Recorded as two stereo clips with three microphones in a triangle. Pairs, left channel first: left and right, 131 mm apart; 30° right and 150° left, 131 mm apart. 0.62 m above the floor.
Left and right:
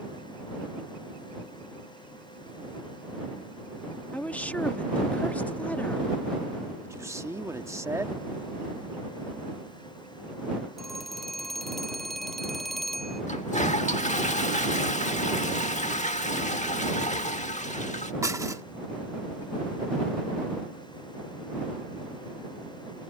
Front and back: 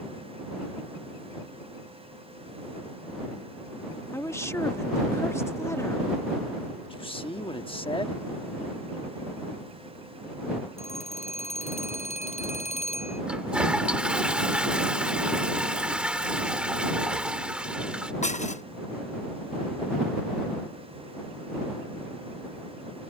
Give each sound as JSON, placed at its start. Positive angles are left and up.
{"t": 4.1, "sound": "a woman speaking", "azimuth_deg": 20}
{"t": 6.8, "sound": "a man speaking", "azimuth_deg": -35}
{"t": 10.8, "sound": "a phone ringing", "azimuth_deg": 0}
{"t": 13.3, "sound": "a toilet flushing", "azimuth_deg": 70}
{"t": 18.2, "sound": "dishes clattering", "azimuth_deg": -25}